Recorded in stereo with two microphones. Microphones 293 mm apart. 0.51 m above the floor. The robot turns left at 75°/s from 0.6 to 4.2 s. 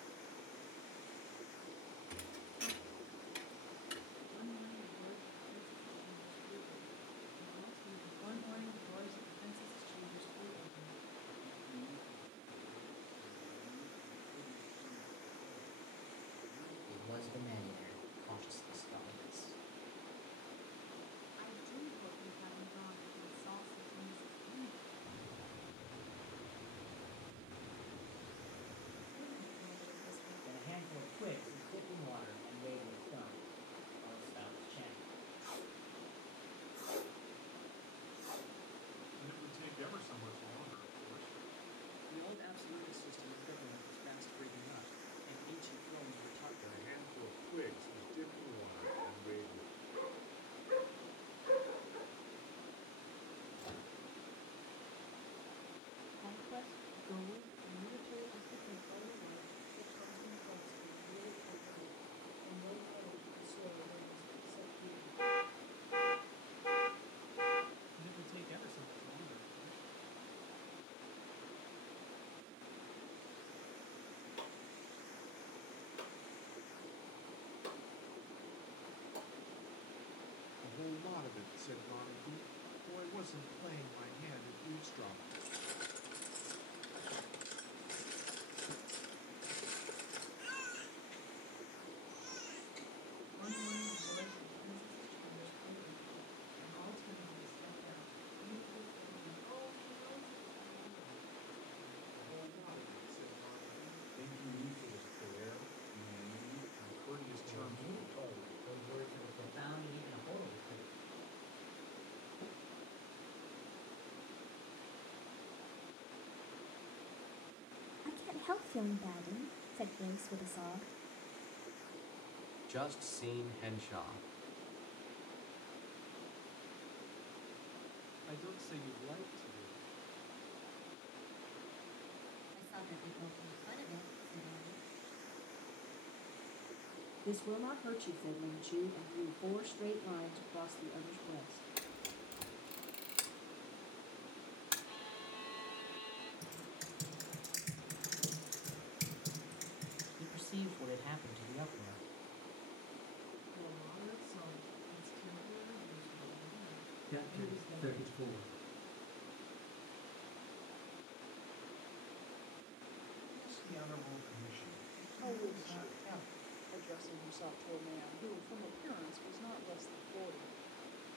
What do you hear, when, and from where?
2.1 s a thud: 75° right (ahead or behind), 1.1 m; by 4.1 s 70° left (ahead or behind), 1.1 m
4.3 s a woman speaking: 60° left (ahead or behind), 5.5 m
8.2 s a woman speaking: 15° left (ahead or behind), 3.5 m
11.4 s a man speaking: 40° left (ahead or behind), 5.5 m
16.9 s a man speaking: 35° left (ahead or behind), 2 m
21.4 s a woman speaking: 35° left (ahead or behind), 0.8 m
25.0 s a microwave: 50° left (ahead or behind), 4.5 m
29.2 s a woman speaking: 40° left (ahead or behind), 3 m
30.5 s a man speaking: 15° left (ahead or behind), 2.5 m
35.4 s tape being pulled: 35° left (ahead or behind), 4.5 m
39.2 s a man speaking: 20° left (ahead or behind), 3.5 m
42.1 s a man speaking: 40° left (ahead or behind), 1.0 m
46.6 s a man speaking: 40° left (ahead or behind), 1.0 m
48.8 s a dog barking: 40° right (ahead or behind), 1.4 m
53.6 s a microwave: 15° left (ahead or behind), 0.7 m
56.2 s a woman speaking: 5° right (ahead or behind), 0.7 m
58.9 s a woman speaking: 40° left (ahead or behind), 6 m
65.2 s an alarm: 15° left (ahead or behind), 1.5 m
68.0 s a man speaking: 25° right (ahead or behind), 1.8 m
74.4 s chopping: 40° left (ahead or behind), 5 m
80.6 s a man speaking: 35° left (ahead or behind), 0.7 m
85.3 s keys jangling: 30° left (ahead or behind), 1.1 m
90.4 s a baby crying: 5° left (ahead or behind), 3 m
93.4 s a woman speaking: 30° left (ahead or behind), 6 m
99.4 s a woman speaking: 30° left (ahead or behind), 5 m
102.1 s a man speaking: 45° left (ahead or behind), 4.5 m
104.2 s a man speaking: 25° left (ahead or behind), 2.5 m
107.5 s a man speaking: 45° left (ahead or behind), 2.5 m
112.4 s a snare drum: 60° left (ahead or behind), 5.5 m
118.0 s a woman speaking: 10° right (ahead or behind), 0.7 m
122.7 s a man speaking: centre (ahead or behind), 1.1 m
128.3 s a man speaking: centre (ahead or behind), 0.8 m
132.5 s a woman speaking: 10° left (ahead or behind), 1.5 m
137.2 s a woman speaking: 20° left (ahead or behind), 0.7 m
141.8 s a camera shutter: 20° right (ahead or behind), 1.0 m
144.8 s a violin: 10° left (ahead or behind), 2.5 m
146.4 s typing on a keyboard: 40° right (ahead or behind), 2.5 m
150.2 s a man speaking: 20° right (ahead or behind), 0.8 m
153.5 s a woman speaking: 45° left (ahead or behind), 5 m
157.1 s a man speaking: 60° left (ahead or behind), 5.5 m
163.3 s a man speaking: 5° left (ahead or behind), 3.5 m
165.2 s a woman speaking: 25° left (ahead or behind), 0.9 m